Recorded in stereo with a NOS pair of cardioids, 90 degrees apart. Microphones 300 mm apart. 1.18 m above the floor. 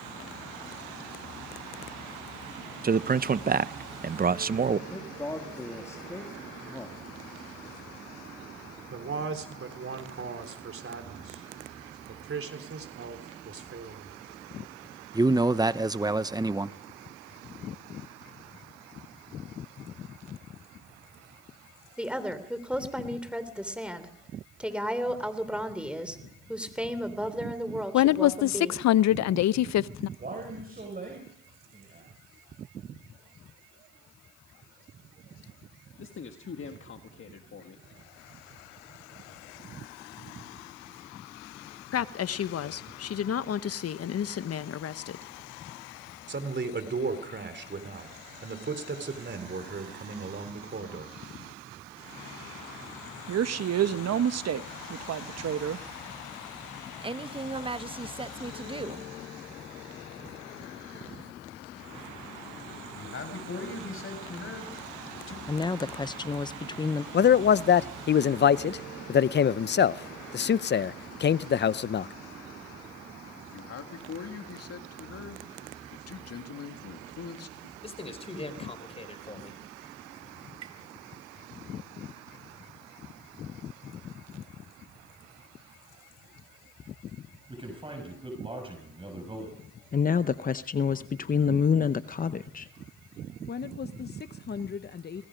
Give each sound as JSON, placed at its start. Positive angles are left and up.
{"t": 2.8, "sound": "a man speaking", "azimuth_deg": -30, "distance_m": 0.8}
{"t": 4.9, "sound": "a man speaking", "azimuth_deg": 10, "distance_m": 2.5}
{"t": 8.9, "sound": "a man speaking", "azimuth_deg": -45, "distance_m": 4.0}
{"t": 15.1, "sound": "a man speaking", "azimuth_deg": -15, "distance_m": 0.8}
{"t": 22.0, "sound": "a woman speaking", "azimuth_deg": -5, "distance_m": 3.5}
{"t": 27.9, "sound": "a woman speaking", "azimuth_deg": 60, "distance_m": 0.6}
{"t": 30.2, "sound": "a man speaking", "azimuth_deg": -30, "distance_m": 6.0}
{"t": 36.0, "sound": "a man speaking", "azimuth_deg": 40, "distance_m": 1.7}
{"t": 41.9, "sound": "a woman speaking", "azimuth_deg": 50, "distance_m": 1.2}
{"t": 46.3, "sound": "a man speaking", "azimuth_deg": -35, "distance_m": 3.5}
{"t": 53.3, "sound": "a woman speaking", "azimuth_deg": -55, "distance_m": 1.2}
{"t": 57.0, "sound": "a woman speaking", "azimuth_deg": -15, "distance_m": 1.1}
{"t": 63.0, "sound": "a man speaking", "azimuth_deg": 40, "distance_m": 6.0}
{"t": 65.5, "sound": "a woman speaking", "azimuth_deg": 15, "distance_m": 0.6}
{"t": 67.1, "sound": "a man speaking", "azimuth_deg": 35, "distance_m": 0.6}
{"t": 73.5, "sound": "a man speaking", "azimuth_deg": 50, "distance_m": 2.5}
{"t": 77.8, "sound": "a man speaking", "azimuth_deg": 20, "distance_m": 4.5}
{"t": 80.6, "sound": "tapping", "azimuth_deg": -65, "distance_m": 1.9}
{"t": 87.5, "sound": "a man speaking", "azimuth_deg": -15, "distance_m": 6.0}
{"t": 89.9, "sound": "a woman speaking", "azimuth_deg": 25, "distance_m": 0.7}
{"t": 93.5, "sound": "a woman speaking", "azimuth_deg": 30, "distance_m": 0.9}